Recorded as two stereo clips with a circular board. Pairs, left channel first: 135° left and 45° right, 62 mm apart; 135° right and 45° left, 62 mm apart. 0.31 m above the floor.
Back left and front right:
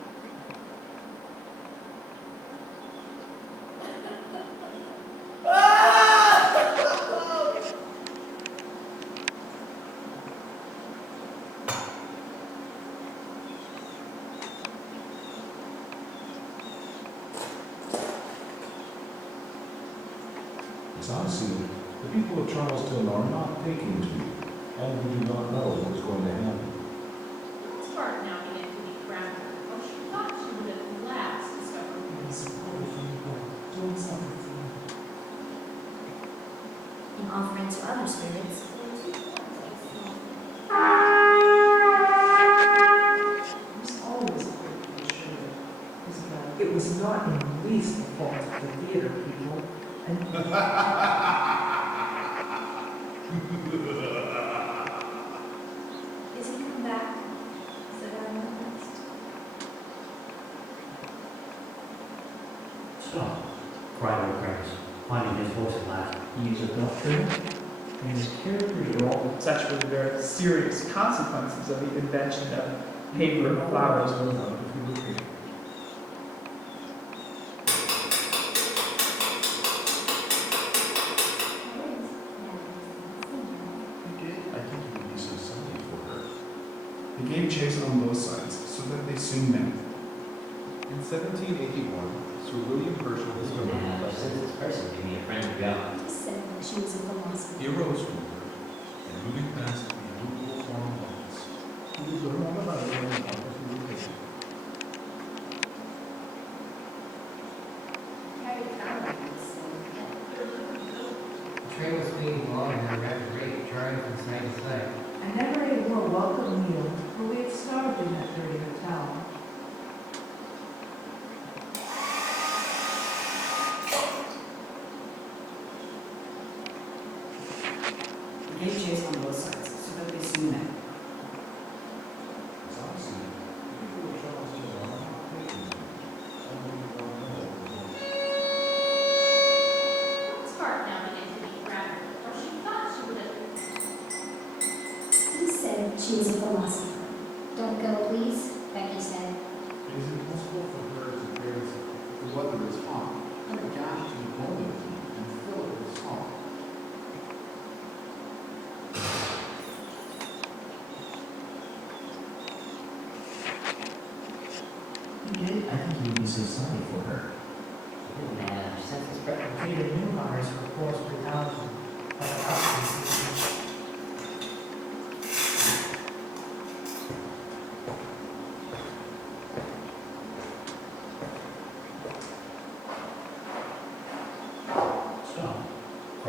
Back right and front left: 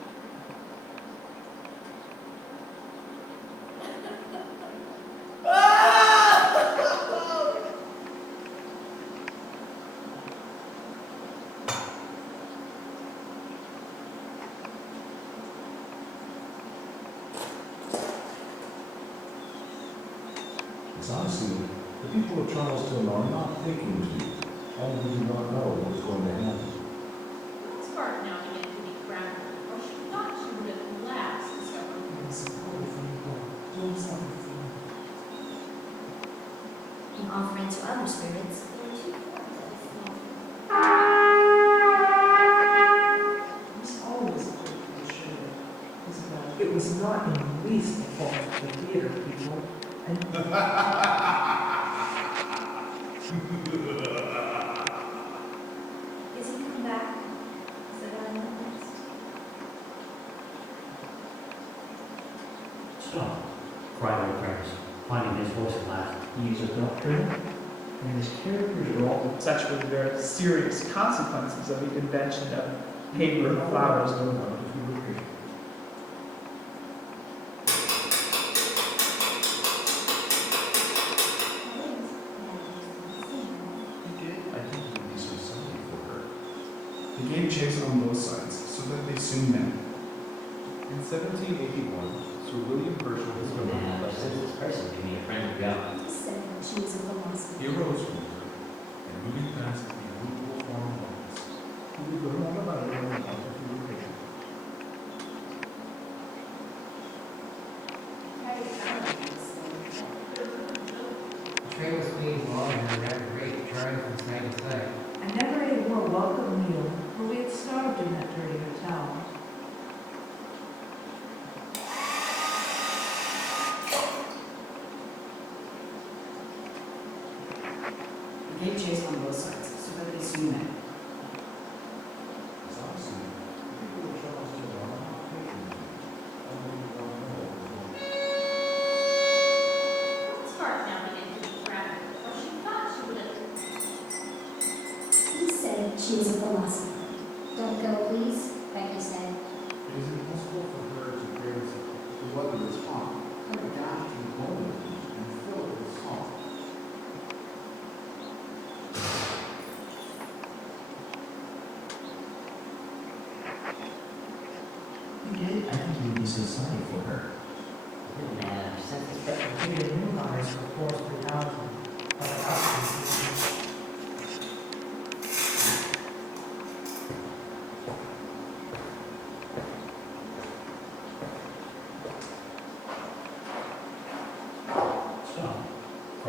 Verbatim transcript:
As I see it, the people of Charleston are not thinking to, and we do not know what's going to happen. It's hard now to get to be grounded, or she thought she would at last discover what's doing something for you. And offering to other spirits. He's always pretty sure it was not in the least the fault of the theater people. And is he come back? Said I next. Stop, cried old Prentice, finding his voice at last. He's a doctor, and his characters are all such with the very serious consequences of the invention of paper and flowers. The game chased on both sides, so that they soon met. In seventeen eighty-one, Sir William Herschel discovered that since this person can be a friend of God. He said she was a philosopher. He arose from her, and moving past the immovable foreign lines, he would learn all about it and about the communication. The train was speeding along at a rapid rate, trying from side to side. I never ate a more welcome meal, for we had starved in that dirty hotel. The gate chased on both sides, so that they soon met. As I see it, the people of Charleston are not thinking to, and we don't know. It's hard now to get to be grounded, or she thought she would have. He said she was a philosopher. Don't go, please, Becky said. It is impossible for her to bear the weather is hot. Her dash to moment and fill it with salt. You did? I think you would be so sorry for her. I didn't have sense of spectrum. She had new eyes for forced brutality. But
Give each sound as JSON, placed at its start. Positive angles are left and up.
{"t": 3.8, "sound": "a giggle", "azimuth_deg": 135, "distance_m": 1.4}
{"t": 5.4, "sound": "crying", "azimuth_deg": -55, "distance_m": 1.1}
{"t": 11.7, "sound": "dishes clattering", "azimuth_deg": -20, "distance_m": 0.6}
{"t": 17.3, "sound": "footsteps", "azimuth_deg": 90, "distance_m": 0.7}
{"t": 20.9, "sound": "a man speaking", "azimuth_deg": 40, "distance_m": 1.5}
{"t": 27.6, "sound": "a woman speaking", "azimuth_deg": -70, "distance_m": 1.4}
{"t": 32.1, "sound": "a woman speaking", "azimuth_deg": -125, "distance_m": 3.0}
{"t": 37.2, "sound": "a woman speaking", "azimuth_deg": -80, "distance_m": 1.0}
{"t": 38.7, "sound": "a woman speaking", "azimuth_deg": 120, "distance_m": 2.5}
{"t": 40.7, "sound": "a trumpet", "azimuth_deg": 105, "distance_m": 2.5}
{"t": 43.7, "sound": "a woman speaking", "azimuth_deg": -150, "distance_m": 3.0}
{"t": 46.6, "sound": "a woman speaking", "azimuth_deg": 175, "distance_m": 2.0}
{"t": 50.3, "sound": "laughter", "azimuth_deg": -5, "distance_m": 0.9}
{"t": 56.3, "sound": "a woman speaking", "azimuth_deg": 70, "distance_m": 1.5}
{"t": 63.0, "sound": "a man speaking", "azimuth_deg": -15, "distance_m": 2.0}
{"t": 66.3, "sound": "a man speaking", "azimuth_deg": -175, "distance_m": 1.7}
{"t": 69.4, "sound": "a woman speaking", "azimuth_deg": -15, "distance_m": 1.0}
{"t": 73.1, "sound": "a man speaking", "azimuth_deg": 50, "distance_m": 1.4}
{"t": 77.7, "sound": "ticking", "azimuth_deg": -155, "distance_m": 2.5}
{"t": 81.6, "sound": "a woman speaking", "azimuth_deg": 10, "distance_m": 2.0}
{"t": 84.0, "sound": "a man speaking", "azimuth_deg": 180, "distance_m": 1.2}
{"t": 87.2, "sound": "a man speaking", "azimuth_deg": 20, "distance_m": 1.0}
{"t": 90.9, "sound": "a man speaking", "azimuth_deg": -165, "distance_m": 1.2}
{"t": 93.3, "sound": "a man speaking", "azimuth_deg": -90, "distance_m": 1.2}
{"t": 95.9, "sound": "a woman speaking", "azimuth_deg": 55, "distance_m": 1.1}
{"t": 97.6, "sound": "a man speaking", "azimuth_deg": -150, "distance_m": 1.2}
{"t": 102.0, "sound": "a man speaking", "azimuth_deg": -5, "distance_m": 0.9}
{"t": 108.3, "sound": "a woman speaking", "azimuth_deg": -155, "distance_m": 1.6}
{"t": 110.2, "sound": "a woman speaking", "azimuth_deg": -105, "distance_m": 2.5}
{"t": 111.6, "sound": "a man speaking", "azimuth_deg": 85, "distance_m": 1.8}
{"t": 115.2, "sound": "a woman speaking", "azimuth_deg": 130, "distance_m": 2.0}
{"t": 121.7, "sound": "a hair dryer", "azimuth_deg": -40, "distance_m": 0.8}
{"t": 123.8, "sound": "a splash", "azimuth_deg": 5, "distance_m": 1.8}
{"t": 128.5, "sound": "a man speaking", "azimuth_deg": 10, "distance_m": 1.7}
{"t": 132.6, "sound": "a man speaking", "azimuth_deg": 105, "distance_m": 1.4}
{"t": 137.9, "sound": "a violin", "azimuth_deg": 140, "distance_m": 2.5}
{"t": 140.3, "sound": "a woman speaking", "azimuth_deg": 170, "distance_m": 2.0}
{"t": 143.6, "sound": "a clink", "azimuth_deg": -150, "distance_m": 2.0}
{"t": 145.3, "sound": "a woman speaking", "azimuth_deg": -10, "distance_m": 1.9}
{"t": 147.6, "sound": "a woman speaking", "azimuth_deg": 75, "distance_m": 1.2}
{"t": 149.9, "sound": "a man speaking", "azimuth_deg": -95, "distance_m": 2.0}
{"t": 152.1, "sound": "a man speaking", "azimuth_deg": -120, "distance_m": 1.7}
{"t": 158.9, "sound": "a gunshot", "azimuth_deg": -100, "distance_m": 2.0}
{"t": 165.2, "sound": "a man speaking", "azimuth_deg": -40, "distance_m": 2.0}
{"t": 168.1, "sound": "a man speaking", "azimuth_deg": 100, "distance_m": 1.3}
{"t": 169.4, "sound": "a man speaking", "azimuth_deg": -165, "distance_m": 2.0}
{"t": 172.2, "sound": "tearing paper", "azimuth_deg": 25, "distance_m": 1.4}
{"t": 177.1, "sound": "footsteps", "azimuth_deg": -100, "distance_m": 1.7}
{"t": 182.9, "sound": "footsteps", "azimuth_deg": 130, "distance_m": 3.0}
{"t": 185.2, "sound": "a man speaking", "azimuth_deg": -145, "distance_m": 1.3}